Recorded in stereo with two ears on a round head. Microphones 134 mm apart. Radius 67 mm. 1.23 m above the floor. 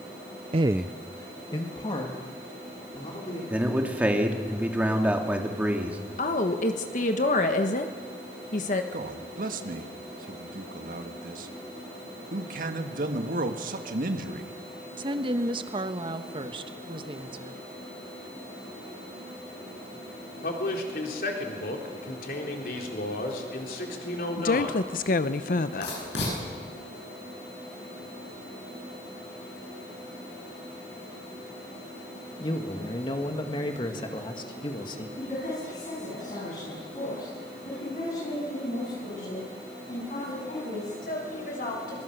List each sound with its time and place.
0.5 s a man speaking: 40° right (ahead or behind), 0.5 m; by 3.4 s 40° left (ahead or behind), 4.5 m
3.5 s a man speaking: 10° right (ahead or behind), 2 m
6.2 s a woman speaking: 55° left (ahead or behind), 1.4 m
8.9 s a man speaking: 65° right (ahead or behind), 1.8 m
15.0 s a woman speaking: 30° right (ahead or behind), 1.3 m
20.4 s a man speaking: 65° left (ahead or behind), 3.5 m
24.4 s a woman speaking: 60° left (ahead or behind), 0.7 m
25.8 s writing: 85° left, 10 m
32.4 s a man speaking: 30° left (ahead or behind), 2.0 m
35.2 s a woman speaking: 50° left (ahead or behind), 9 m
41.0 s a woman speaking: 60° left (ahead or behind), 7.5 m